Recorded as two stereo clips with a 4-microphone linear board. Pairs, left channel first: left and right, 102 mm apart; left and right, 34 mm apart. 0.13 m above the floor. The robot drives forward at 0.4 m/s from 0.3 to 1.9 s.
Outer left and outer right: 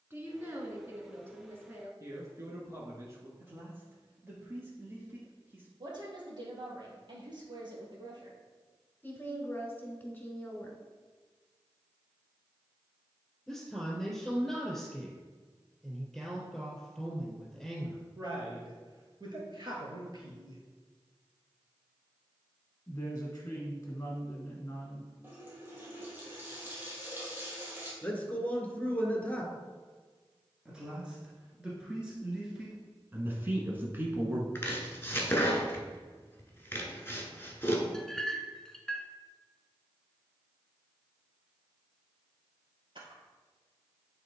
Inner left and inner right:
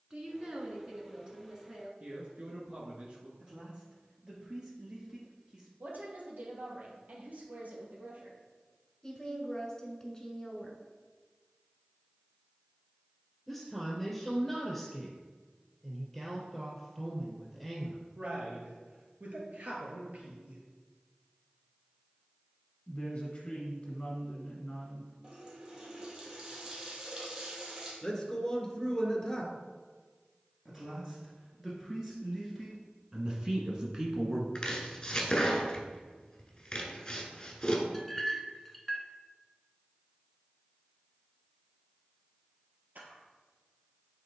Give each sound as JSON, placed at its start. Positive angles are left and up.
{"t": 0.1, "sound": "a woman speaking", "side_deg": -25, "distance_m": 1.5}
{"t": 2.0, "sound": "a man speaking", "side_deg": -35, "distance_m": 1.5}
{"t": 3.4, "sound": "a man speaking", "side_deg": -25, "distance_m": 1.7}
{"t": 5.8, "sound": "a woman speaking", "side_deg": -50, "distance_m": 2.5}
{"t": 9.0, "sound": "a woman speaking", "side_deg": 20, "distance_m": 1.3}
{"t": 13.5, "sound": "a woman speaking", "side_deg": 5, "distance_m": 3.0}
{"t": 18.2, "sound": "a man speaking", "side_deg": -45, "distance_m": 2.5}
{"t": 22.9, "sound": "a woman speaking", "side_deg": 30, "distance_m": 1.6}
{"t": 25.2, "sound": "a running tap", "side_deg": -20, "distance_m": 2.5}
{"t": 28.0, "sound": "a man speaking", "side_deg": 15, "distance_m": 1.6}
{"t": 30.6, "sound": "a man speaking", "side_deg": -10, "distance_m": 1.6}
{"t": 33.1, "sound": "a man speaking", "side_deg": -20, "distance_m": 1.3}
{"t": 34.5, "sound": "chopping", "side_deg": 25, "distance_m": 1.1}
{"t": 37.9, "sound": "a clink", "side_deg": 5, "distance_m": 0.9}
{"t": 43.0, "sound": "a camera shutter", "side_deg": -55, "distance_m": 2.5}